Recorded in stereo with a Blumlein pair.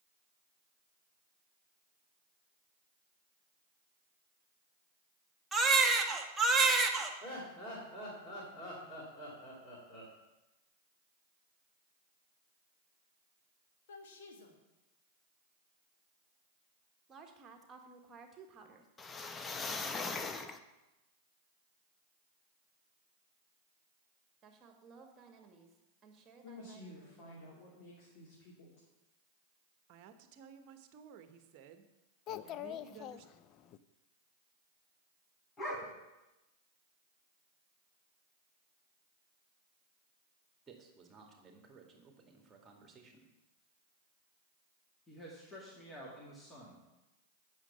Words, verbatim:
Fauchism. Large cats often require two powders. Thou shalt love thine enemies, and share thy life. Promise you to find out what makes these people... T I ought to tell you my story, he said. The dirty face. This was not an encouraging opening for a conversation. He has stretched me out in the sun.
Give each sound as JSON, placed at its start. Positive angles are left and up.
{"t": 5.5, "sound": "a baby crying", "azimuth_deg": -10, "distance_m": 1.2}
{"t": 7.2, "sound": "laughter", "azimuth_deg": 25, "distance_m": 3.5}
{"t": 13.9, "sound": "a woman speaking", "azimuth_deg": 55, "distance_m": 1.8}
{"t": 17.1, "sound": "a woman speaking", "azimuth_deg": -20, "distance_m": 1.6}
{"t": 19.0, "sound": "a whoosh", "azimuth_deg": 20, "distance_m": 0.7}
{"t": 24.4, "sound": "a woman speaking", "azimuth_deg": -20, "distance_m": 2.0}
{"t": 26.4, "sound": "a woman speaking", "azimuth_deg": 50, "distance_m": 3.0}
{"t": 29.9, "sound": "a woman speaking", "azimuth_deg": -40, "distance_m": 1.1}
{"t": 32.3, "sound": "a child speaking", "azimuth_deg": 35, "distance_m": 0.5}
{"t": 35.6, "sound": "a dog barking", "azimuth_deg": 15, "distance_m": 2.5}
{"t": 40.7, "sound": "a man speaking", "azimuth_deg": -15, "distance_m": 2.0}
{"t": 45.1, "sound": "a man speaking", "azimuth_deg": 20, "distance_m": 2.0}